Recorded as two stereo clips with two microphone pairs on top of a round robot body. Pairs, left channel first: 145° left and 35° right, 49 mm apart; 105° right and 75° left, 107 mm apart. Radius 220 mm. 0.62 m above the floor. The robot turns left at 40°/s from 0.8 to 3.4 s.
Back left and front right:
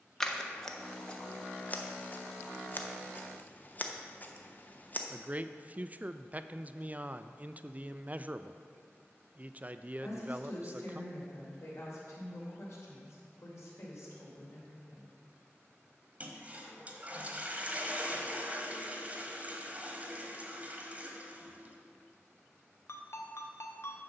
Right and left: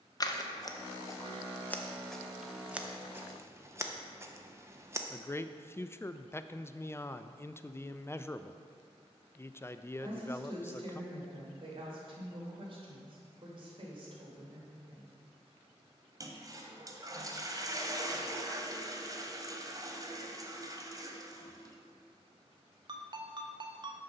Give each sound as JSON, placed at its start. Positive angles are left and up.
{"t": 0.2, "sound": "scissors", "azimuth_deg": -140, "distance_m": 1.1}
{"t": 5.1, "sound": "a man speaking", "azimuth_deg": -45, "distance_m": 0.5}
{"t": 10.0, "sound": "a woman speaking", "azimuth_deg": 115, "distance_m": 2.5}
{"t": 16.2, "sound": "a toilet flushing", "azimuth_deg": 25, "distance_m": 1.2}
{"t": 22.9, "sound": "a ringtone", "azimuth_deg": 115, "distance_m": 1.1}